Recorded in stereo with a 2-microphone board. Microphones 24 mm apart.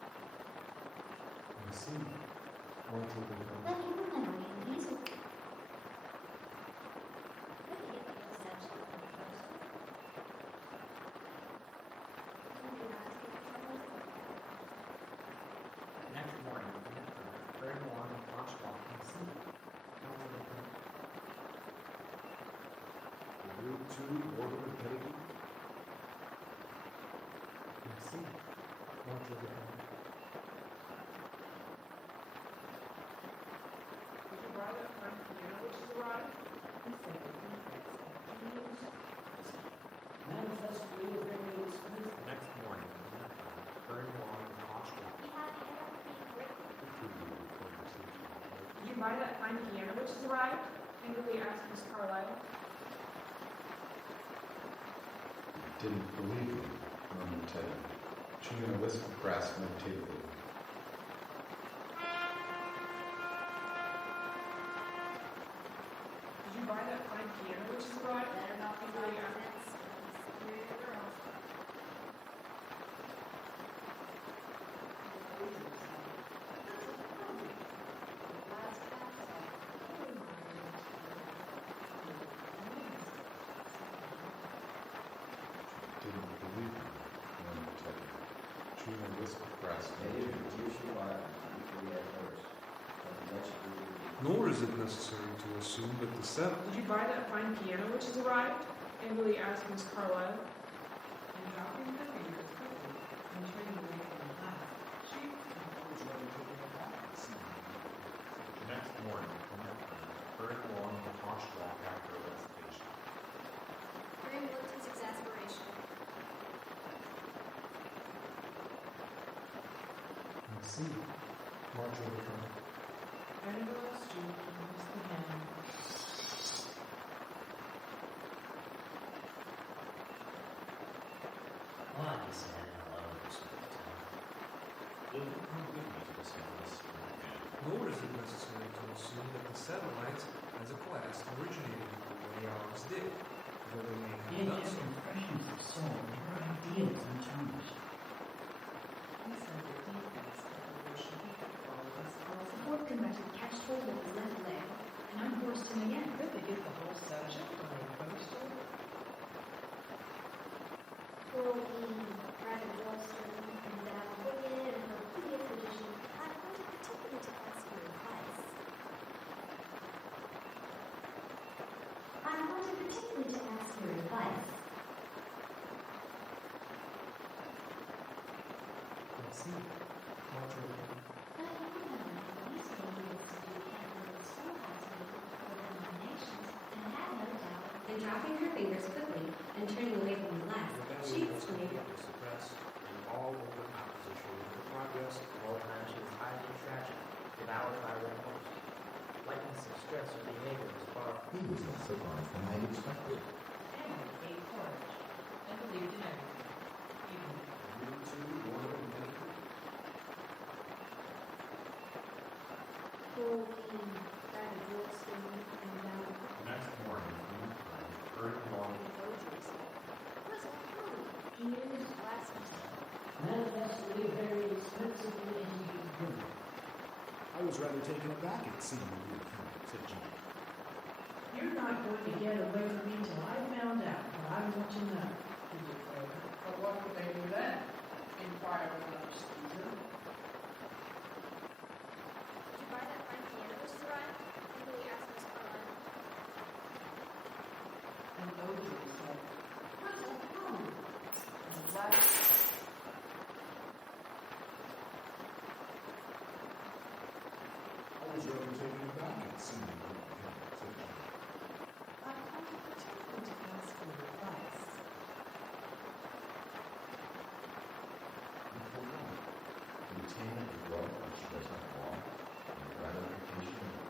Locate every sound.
1.5 s a man speaking: 15° left (ahead or behind), 2 m
3.6 s a woman speaking: 60° right (ahead or behind), 1.7 m
5.0 s a finger snap: 15° left (ahead or behind), 0.6 m
7.6 s a woman speaking: 50° right (ahead or behind), 3.5 m
12.6 s a woman speaking: 45° right (ahead or behind), 3 m
16.1 s a man speaking: 30° left (ahead or behind), 1.8 m
18.9 s a man speaking: 30° right (ahead or behind), 2 m
23.4 s a man speaking: 25° left (ahead or behind), 0.9 m
27.8 s a man speaking: 30° right (ahead or behind), 0.8 m
34.3 s a woman speaking: 45° left (ahead or behind), 1.0 m
36.8 s a woman speaking: 50° right (ahead or behind), 3.5 m
38.3 s a man speaking: 30° left (ahead or behind), 3 m
42.2 s a man speaking: 10° right (ahead or behind), 0.9 m
45.2 s a woman speaking: 25° right (ahead or behind), 1.3 m
46.8 s a man speaking: 15° left (ahead or behind), 0.8 m
48.8 s a woman speaking: 50° right (ahead or behind), 3 m
55.5 s a man speaking: 40° right (ahead or behind), 1.5 m
61.9 s a trumpet: 35° left (ahead or behind), 1.2 m
66.4 s a woman speaking: centre (ahead or behind), 2 m
68.3 s a woman speaking: 25° right (ahead or behind), 2.5 m
75.1 s a woman speaking: 50° right (ahead or behind), 2 m
79.8 s a woman speaking: 75° left (ahead or behind), 3.5 m
85.7 s a man speaking: 35° right (ahead or behind), 1.2 m
89.7 s a man speaking: 20° right (ahead or behind), 1.7 m
94.2 s a man speaking: 15° right (ahead or behind), 0.8 m
96.7 s a woman speaking: 30° left (ahead or behind), 1.0 m
101.3 s a woman speaking: 55° right (ahead or behind), 1.9 m
105.8 s a man speaking: 35° right (ahead or behind), 1.8 m
108.6 s a man speaking: 35° right (ahead or behind), 1.6 m
114.2 s a woman speaking: 10° right (ahead or behind), 1.1 m
120.5 s a man speaking: 35° right (ahead or behind), 2.0 m
123.4 s a woman speaking: 15° left (ahead or behind), 1.8 m
125.6 s cutlery clinking: 55° right (ahead or behind), 1.2 m
131.9 s a man speaking: 5° right (ahead or behind), 2.5 m
135.1 s a man speaking: 20° left (ahead or behind), 1.5 m
137.6 s a man speaking: 5° right (ahead or behind), 1.1 m
144.3 s a man speaking: 50° left (ahead or behind), 1.8 m
149.2 s a woman speaking: 35° right (ahead or behind), 3 m
152.5 s a woman speaking: 45° left (ahead or behind), 1.9 m
156.1 s a woman speaking: 50° right (ahead or behind), 1.3 m
161.3 s a woman speaking: 45° right (ahead or behind), 1.7 m
166.2 s a woman speaking: 5° right (ahead or behind), 0.9 m
172.2 s a woman speaking: 70° left (ahead or behind), 3 m
179.2 s a man speaking: 30° right (ahead or behind), 1.3 m
181.4 s a woman speaking: 35° left (ahead or behind), 3.5 m
187.9 s a woman speaking: 15° right (ahead or behind), 1.4 m
190.7 s a man speaking: 5° left (ahead or behind), 1.0 m
195.4 s a man speaking: 15° left (ahead or behind), 1.1 m
201.3 s a man speaking: 10° right (ahead or behind), 1.2 m
203.6 s a man speaking: 65° left (ahead or behind), 3 m
207.6 s a man speaking: 35° right (ahead or behind), 2 m
213.2 s a woman speaking: 20° right (ahead or behind), 0.9 m
216.4 s a man speaking: 25° left (ahead or behind), 3.5 m
218.8 s a woman speaking: 20° left (ahead or behind), 0.9 m
221.3 s a man speaking: 50° left (ahead or behind), 3.5 m
227.3 s a man speaking: 10° right (ahead or behind), 0.8 m
231.3 s a woman speaking: 45° left (ahead or behind), 1.7 m
236.4 s a woman speaking: 65° left (ahead or behind), 3.5 m
242.5 s a woman speaking: 10° right (ahead or behind), 0.9 m
248.2 s a woman speaking: 65° left (ahead or behind), 3.5 m
251.1 s a dropped coin: 75° right (ahead or behind), 2.5 m
258.0 s a man speaking: 10° left (ahead or behind), 1.6 m
262.0 s a woman speaking: 20° right (ahead or behind), 1.8 m
268.5 s a man speaking: 50° right (ahead or behind), 2.5 m